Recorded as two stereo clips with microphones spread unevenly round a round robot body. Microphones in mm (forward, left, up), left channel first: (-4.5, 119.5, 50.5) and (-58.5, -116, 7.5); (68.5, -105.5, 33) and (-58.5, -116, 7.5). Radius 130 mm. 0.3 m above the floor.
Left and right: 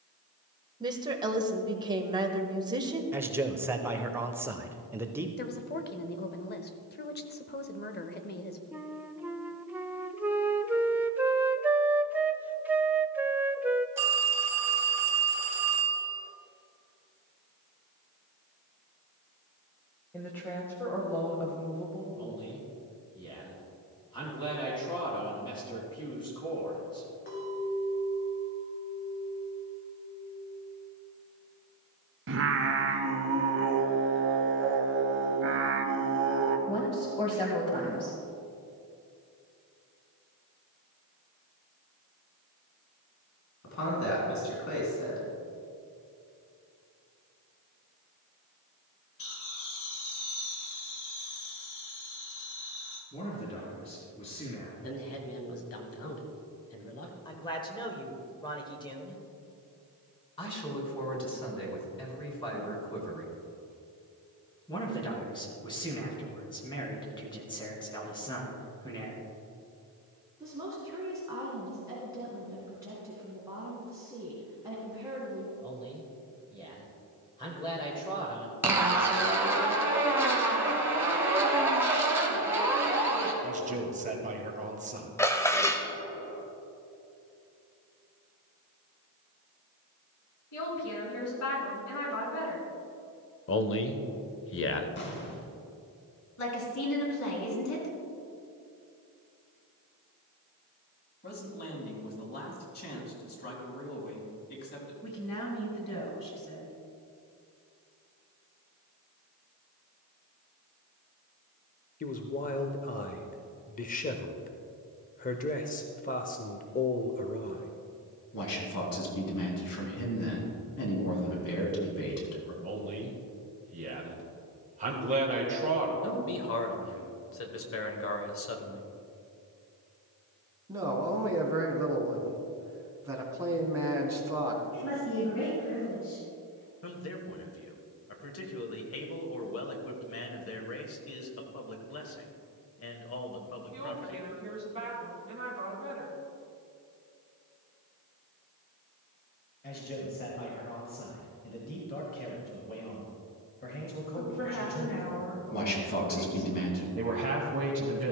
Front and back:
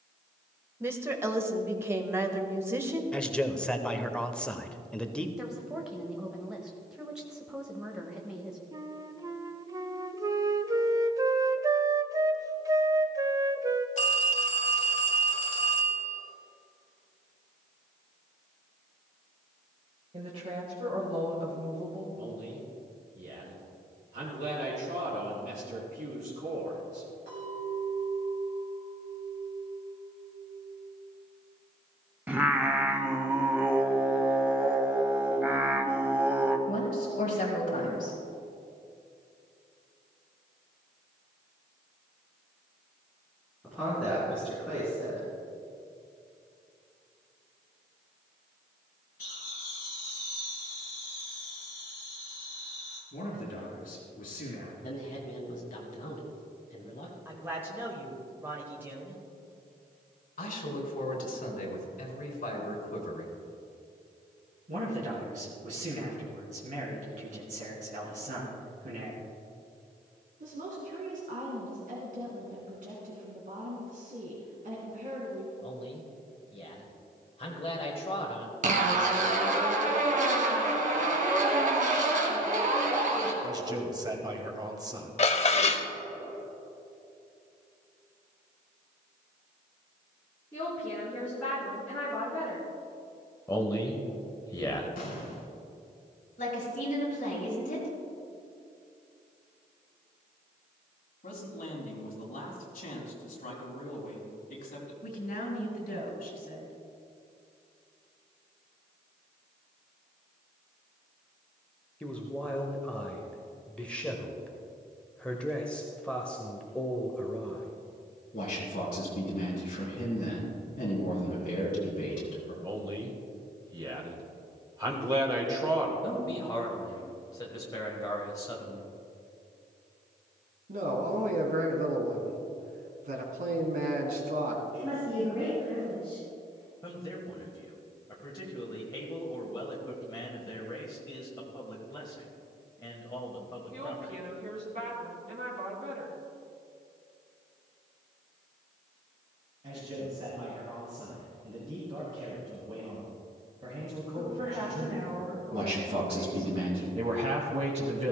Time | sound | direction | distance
0.8 | a woman speaking | 140° right | 1.2 m
3.1 | a man speaking | 95° right | 0.9 m
5.4 | a woman speaking | 115° left | 1.0 m
8.7 | a flute | 165° right | 0.5 m
14.0 | a phone ringing | 30° right | 1.8 m
20.1 | a woman speaking | 165° left | 2.0 m
22.2 | a man speaking | 155° left | 3.5 m
27.3 | a clink | 130° left | 3.5 m
32.3 | singing | 105° right | 1.4 m
36.7 | a woman speaking | 5° left | 2 m
43.6 | a man speaking | 95° left | 4 m
49.2 | laughter | 45° left | 4 m
53.1 | a man speaking | 10° left | 4.5 m
54.8 | a man speaking | 40° left | 2 m
57.2 | a man speaking | 150° left | 1.5 m
60.4 | a man speaking | 5° left | 3 m
64.7 | a man speaking | 155° left | 3 m
70.4 | a woman speaking | 175° right | 2.5 m
75.6 | a man speaking | straight ahead | 1.6 m
78.6 | a zipper | straight behind | 1.8 m
83.4 | a man speaking | 140° right | 1.9 m
85.2 | dishes clattering | 10° right | 0.9 m
90.5 | a woman speaking | 90° left | 4.5 m
93.5 | a man speaking | 75° left | 1.1 m
95.0 | an explosion | 25° left | 2.5 m
96.4 | a woman speaking | 50° left | 4 m
101.2 | a man speaking | 20° left | 3 m
105.0 | a woman speaking | 10° left | 3.5 m
112.0 | a man speaking | 105° left | 0.9 m
118.3 | a man speaking | 45° left | 3 m
122.6 | a man speaking | 135° right | 1.9 m
126.0 | a man speaking | 75° left | 1.6 m
130.7 | a man speaking | straight behind | 2.5 m
134.7 | a woman speaking | 110° left | 4.5 m
136.8 | a man speaking | 70° left | 1.8 m
143.7 | a woman speaking | 165° right | 3 m
149.6 | a man speaking | 130° left | 2 m
154.2 | a woman speaking | 120° left | 4 m
155.5 | a man speaking | 135° left | 3 m
156.9 | a man speaking | 155° right | 2 m